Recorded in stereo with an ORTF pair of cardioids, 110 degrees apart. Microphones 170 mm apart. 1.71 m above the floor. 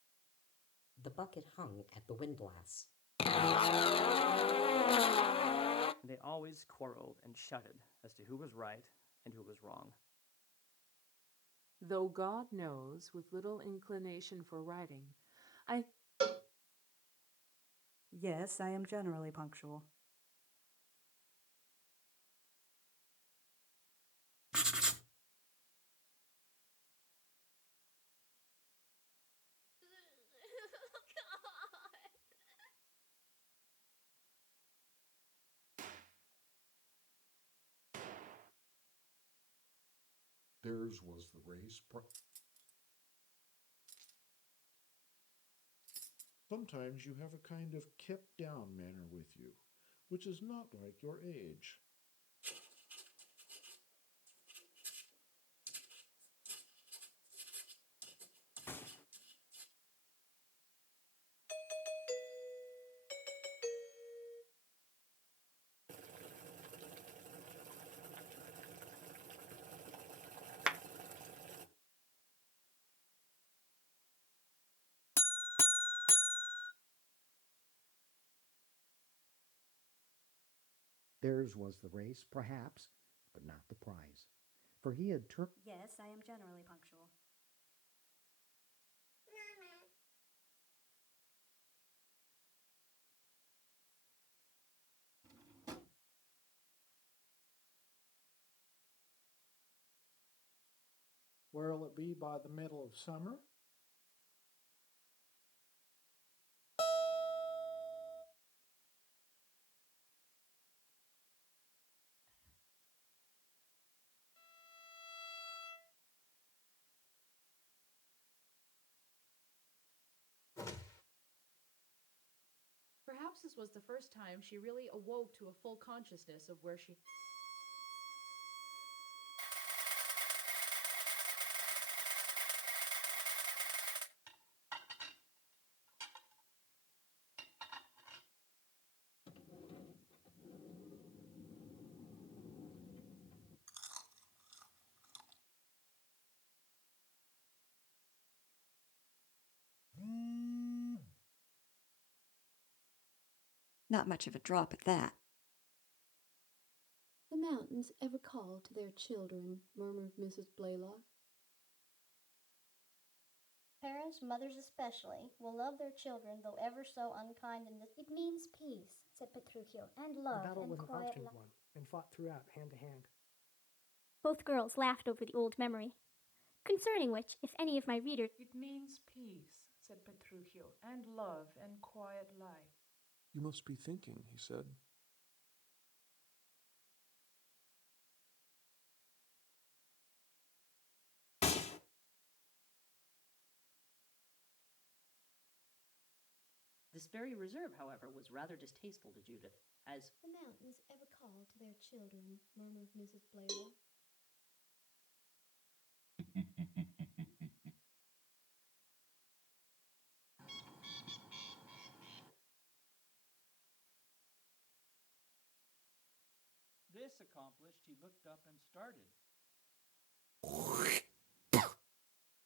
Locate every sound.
1.0 s a man speaking: 35° left, 1.5 m
3.2 s a zipper: 35° left, 0.7 m
6.0 s a man speaking: 15° left, 0.7 m
11.8 s a woman speaking: 20° right, 0.9 m
16.2 s a cowbell: 35° right, 1.7 m
18.1 s a woman speaking: 10° right, 1.1 m
24.5 s writing: 5° right, 1.8 m
29.8 s crying: straight ahead, 2 m
35.8 s a gunshot: 50° right, 0.7 m
40.6 s a man speaking: 40° right, 2.5 m
42.1 s keys jangling: 50° right, 1.8 m
46.5 s a man speaking: 50° left, 1.0 m
52.4 s writing: 10° right, 2.5 m
58.7 s a gunshot: 15° left, 0.8 m
61.5 s a doorbell: 10° left, 1.8 m
65.9 s boiling: 50° right, 1.4 m
70.7 s a clap: 5° right, 0.9 m
75.2 s a buzzer: 15° left, 0.7 m
81.2 s a man speaking: 55° right, 0.5 m
85.6 s a woman speaking: straight ahead, 2.5 m
89.3 s a child speaking: straight ahead, 2 m
95.2 s a drawer: 20° right, 2.5 m
101.5 s a man speaking: 30° left, 1.4 m
106.8 s a guitar: 35° left, 1.3 m
112.3 s whispering: straight ahead, 2.5 m
114.4 s a violin: 30° left, 1.3 m
120.6 s a whoosh: 20° left, 1.7 m
123.1 s a woman speaking: 65° right, 1.5 m
127.0 s a violin: 35° right, 2.0 m
129.4 s a camera shutter: 25° right, 1.9 m
134.3 s dishes clattering: 10° right, 2.5 m
139.3 s a sliding door: 35° left, 1.3 m
143.7 s chewing: 10° right, 2.5 m
149.9 s a phone buzzing: 15° left, 1.4 m
153.9 s a woman speaking: 55° left, 0.5 m
157.3 s a woman speaking: 25° right, 1.2 m
163.8 s a woman speaking: 5° right, 2.5 m
168.0 s a woman speaking: 25° left, 1.7 m
170.3 s a man speaking: 55° left, 0.6 m
174.2 s a woman speaking: 10° left, 0.6 m
178.4 s a woman speaking: 5° right, 2.5 m
183.3 s a man speaking: 25° right, 0.6 m
191.4 s a gunshot: 40° left, 1.4 m
196.9 s a woman speaking: 5° left, 2 m
200.2 s a woman speaking: 45° left, 1.7 m
203.5 s a cowbell: 25° right, 2.5 m
206.2 s laughter: 35° right, 1.5 m
210.4 s a bird: 10° right, 2.5 m
216.9 s a man speaking: straight ahead, 2.5 m
220.4 s throat clearing: 60° right, 0.5 m